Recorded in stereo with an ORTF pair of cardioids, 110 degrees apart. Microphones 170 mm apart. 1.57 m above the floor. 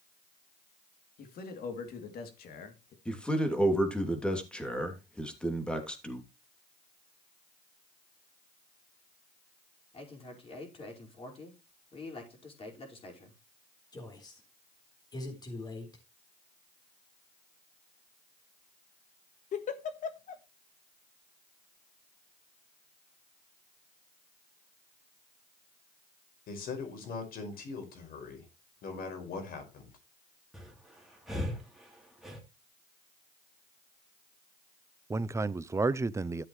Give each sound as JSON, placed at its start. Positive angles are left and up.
{"t": 1.2, "sound": "a man speaking", "azimuth_deg": 60, "distance_m": 3.5}
{"t": 3.0, "sound": "a man speaking", "azimuth_deg": 5, "distance_m": 3.0}
{"t": 9.9, "sound": "a man speaking", "azimuth_deg": 35, "distance_m": 5.0}
{"t": 13.9, "sound": "a man speaking", "azimuth_deg": 25, "distance_m": 4.0}
{"t": 19.5, "sound": "a giggle", "azimuth_deg": 50, "distance_m": 1.5}
{"t": 26.5, "sound": "a man speaking", "azimuth_deg": 60, "distance_m": 5.5}
{"t": 30.5, "sound": "breathing", "azimuth_deg": 0, "distance_m": 3.5}
{"t": 35.1, "sound": "a man speaking", "azimuth_deg": -15, "distance_m": 0.6}